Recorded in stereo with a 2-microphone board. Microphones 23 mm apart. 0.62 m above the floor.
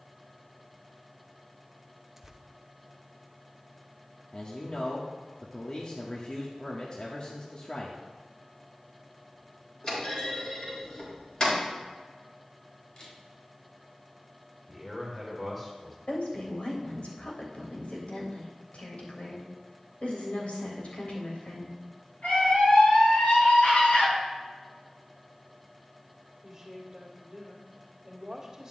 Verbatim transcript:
As you know, the police have refused permits ever since the strike. The era ahead of us was... Those big white ones are public buildings, evidently, Terry declared. This is no savage country, my friend. He shaved after dinner and washed his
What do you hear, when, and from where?
2.2 s tearing paper: 5° right (ahead or behind), 0.7 m
4.3 s a man speaking: 45° left (ahead or behind), 1.1 m
9.8 s a clunk: 40° left (ahead or behind), 4 m
13.0 s a camera shutter: 35° left (ahead or behind), 2.5 m
14.7 s a man speaking: 10° left (ahead or behind), 2.5 m
16.1 s a woman speaking: 65° left (ahead or behind), 3.5 m
22.2 s a scream: 65° left (ahead or behind), 4 m
26.4 s a woman speaking: 15° right (ahead or behind), 2 m